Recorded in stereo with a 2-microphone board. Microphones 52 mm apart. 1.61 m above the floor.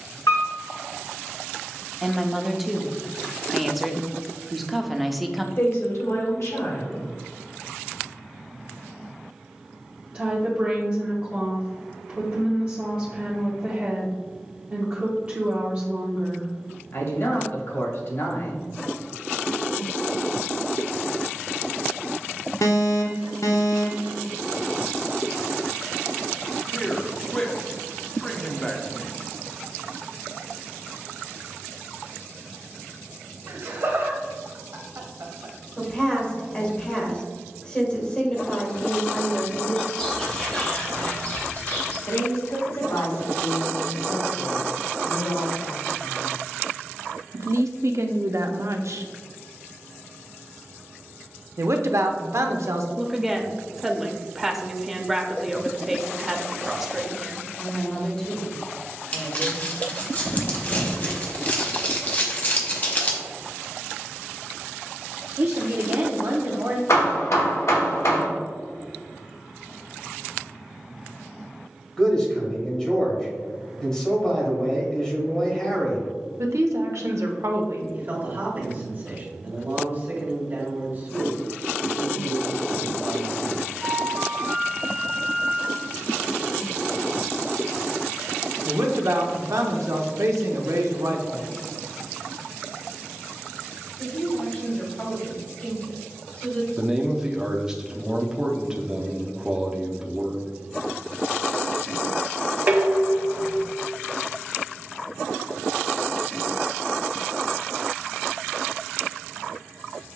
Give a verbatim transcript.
And my mother too, I answered, whose coffin I see come. Gave them to my own child. Tied the brains in a cloth, put them in the saucepan with the head, and cooked two hours longer. I do not, of course, deny. Here, quick, bring him back to me. The past as past, since it signifies being under condition. Three strict devices being At least we can do that much. They whipped about and found themselves. Look again, said Link, passing his hand rapidly over the face and patting the prostrate. And my mother too. We should meet again in London or in... Good is coming in George. And so, by the way, is your boy Harry. But these actions are probably... He felt a hopping sensation and a long, sickening downward swoop. They whipped about and found themselves facing a raised rifle. But these actions are probably instinctive. So that the name of the artist is more important to them than the quality of the work.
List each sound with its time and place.
0.3 s a piano: 80° left, 1.0 m
2.0 s a woman speaking: 5° right (ahead or behind), 0.6 m
5.6 s a woman speaking: 70° left (ahead or behind), 1.5 m
10.1 s a woman speaking: 25° right (ahead or behind), 1.1 m
16.9 s a man speaking: 55° left (ahead or behind), 1.8 m
22.6 s an alarm: 85° left, 0.6 m
26.7 s a man speaking: 15° left (ahead or behind), 0.8 m
33.5 s laughter: 60° right (ahead or behind), 1.2 m
35.8 s a woman speaking: 25° left (ahead or behind), 1.6 m
40.0 s footsteps: 10° left (ahead or behind), 1.9 m; by 42.0 s 40° left (ahead or behind), 2.5 m
42.1 s a woman speaking: 65° left (ahead or behind), 1.9 m
47.3 s a woman speaking: 70° right (ahead or behind), 0.5 m
51.6 s a man speaking: 70° right (ahead or behind), 0.6 m
53.0 s a woman speaking: 5° right (ahead or behind), 0.7 m
57.6 s a woman speaking: 20° left (ahead or behind), 1.2 m
59.1 s crumpling: 35° left (ahead or behind), 0.8 m
65.4 s a woman speaking: 65° right (ahead or behind), 0.7 m
66.9 s hammering: 70° left (ahead or behind), 1.0 m
72.0 s a man speaking: 15° left (ahead or behind), 1.4 m
76.4 s a woman speaking: 75° right (ahead or behind), 0.9 m
77.9 s a man speaking: 45° right (ahead or behind), 1.9 m
83.8 s a flute: 15° right (ahead or behind), 0.8 m
88.7 s a man speaking: 80° right, 0.8 m
94.0 s a woman speaking: 30° left (ahead or behind), 1.7 m
96.8 s a man speaking: 10° right (ahead or behind), 0.8 m
102.7 s dishes clattering: 35° right (ahead or behind), 1.0 m